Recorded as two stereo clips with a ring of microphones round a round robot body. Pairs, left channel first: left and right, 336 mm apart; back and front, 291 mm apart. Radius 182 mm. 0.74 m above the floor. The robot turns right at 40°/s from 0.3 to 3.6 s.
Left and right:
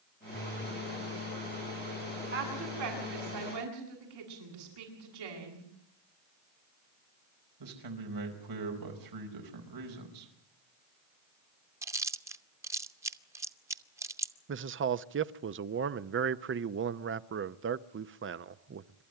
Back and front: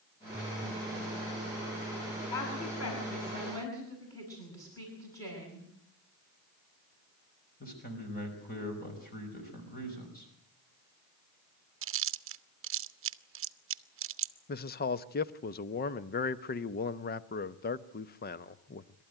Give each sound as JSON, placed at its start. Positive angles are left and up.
{"t": 2.3, "sound": "a woman speaking", "azimuth_deg": -150, "distance_m": 8.5}
{"t": 7.6, "sound": "a man speaking", "azimuth_deg": -115, "distance_m": 5.0}
{"t": 11.8, "sound": "chewing", "azimuth_deg": -10, "distance_m": 0.9}
{"t": 14.5, "sound": "a man speaking", "azimuth_deg": -130, "distance_m": 0.7}